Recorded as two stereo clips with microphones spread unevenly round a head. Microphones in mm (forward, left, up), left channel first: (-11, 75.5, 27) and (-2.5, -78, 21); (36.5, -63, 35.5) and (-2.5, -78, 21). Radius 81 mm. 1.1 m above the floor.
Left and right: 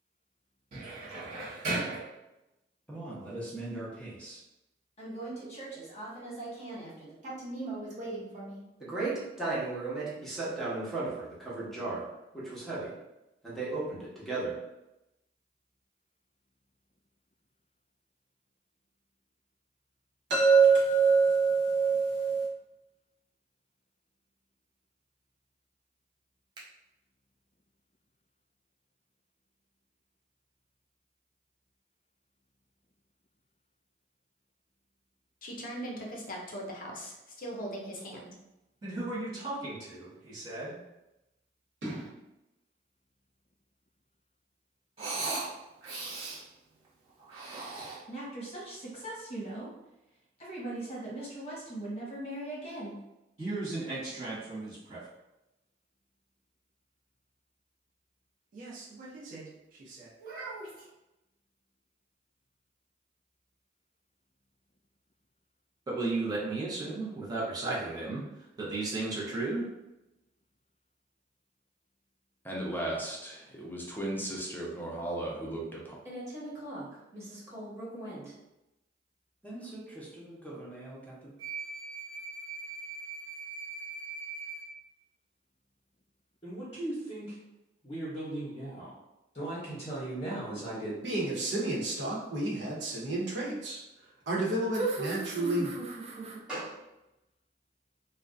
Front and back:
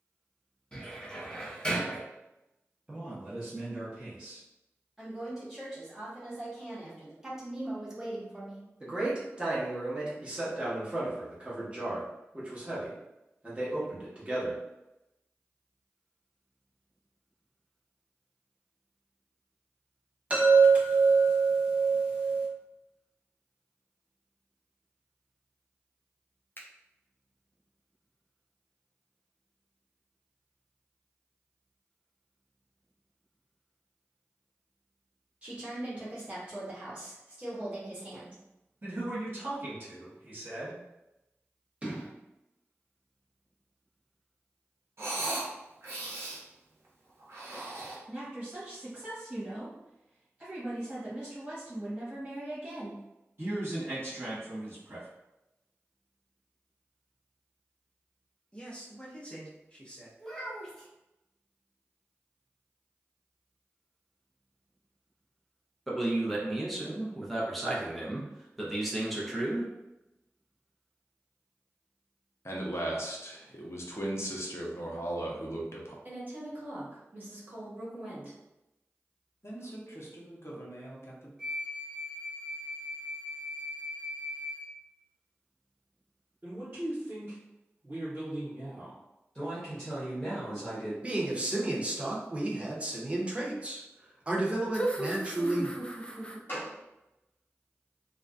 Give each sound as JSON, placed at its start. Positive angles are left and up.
{"t": 0.7, "sound": "a cupboard door", "azimuth_deg": -55, "distance_m": 1.4}
{"t": 2.9, "sound": "a man speaking", "azimuth_deg": 175, "distance_m": 0.6}
{"t": 5.0, "sound": "a woman speaking", "azimuth_deg": 130, "distance_m": 1.0}
{"t": 7.2, "sound": "a woman speaking", "azimuth_deg": -100, "distance_m": 1.0}
{"t": 8.8, "sound": "a man speaking", "azimuth_deg": -170, "distance_m": 0.9}
{"t": 10.2, "sound": "a man speaking", "azimuth_deg": 180, "distance_m": 1.0}
{"t": 20.3, "sound": "a chime", "azimuth_deg": -100, "distance_m": 1.1}
{"t": 26.6, "sound": "a finger snap", "azimuth_deg": -20, "distance_m": 0.5}
{"t": 35.4, "sound": "a woman speaking", "azimuth_deg": 130, "distance_m": 0.5}
{"t": 38.8, "sound": "a man speaking", "azimuth_deg": -140, "distance_m": 1.5}
{"t": 41.8, "sound": "an explosion", "azimuth_deg": -90, "distance_m": 1.0}
{"t": 45.0, "sound": "breathing", "azimuth_deg": -140, "distance_m": 1.5}
{"t": 48.1, "sound": "a woman speaking", "azimuth_deg": 145, "distance_m": 1.1}
{"t": 53.4, "sound": "a man speaking", "azimuth_deg": -140, "distance_m": 1.4}
{"t": 58.5, "sound": "a man speaking", "azimuth_deg": -45, "distance_m": 0.6}
{"t": 60.2, "sound": "a child speaking", "azimuth_deg": -50, "distance_m": 1.2}
{"t": 65.9, "sound": "a man speaking", "azimuth_deg": -105, "distance_m": 0.6}
{"t": 72.5, "sound": "a man speaking", "azimuth_deg": 15, "distance_m": 0.5}
{"t": 76.0, "sound": "a woman speaking", "azimuth_deg": -155, "distance_m": 1.2}
{"t": 79.4, "sound": "a man speaking", "azimuth_deg": 15, "distance_m": 0.7}
{"t": 81.4, "sound": "a flute", "azimuth_deg": -85, "distance_m": 0.8}
{"t": 86.4, "sound": "a man speaking", "azimuth_deg": 150, "distance_m": 0.8}
{"t": 89.3, "sound": "a man speaking", "azimuth_deg": 125, "distance_m": 0.8}
{"t": 91.0, "sound": "a man speaking", "azimuth_deg": -95, "distance_m": 0.9}
{"t": 94.7, "sound": "laughter", "azimuth_deg": -55, "distance_m": 0.6}
{"t": 96.5, "sound": "a gunshot", "azimuth_deg": 0, "distance_m": 0.9}